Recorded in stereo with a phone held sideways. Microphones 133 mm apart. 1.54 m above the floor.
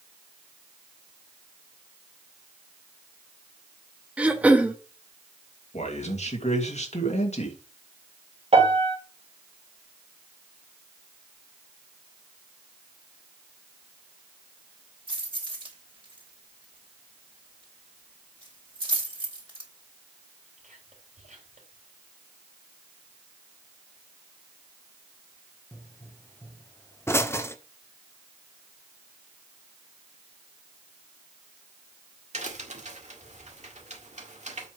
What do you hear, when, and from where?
4.2 s throat clearing: 10° right (ahead or behind), 0.9 m
5.7 s a man speaking: 55° left (ahead or behind), 2.5 m
8.5 s a piano: 50° right (ahead or behind), 3.5 m
15.1 s keys jangling: 40° right (ahead or behind), 2.5 m
20.6 s whispering: 70° right (ahead or behind), 4 m
25.7 s a pop: 20° left (ahead or behind), 0.7 m
32.3 s a crack: 60° right (ahead or behind), 1.8 m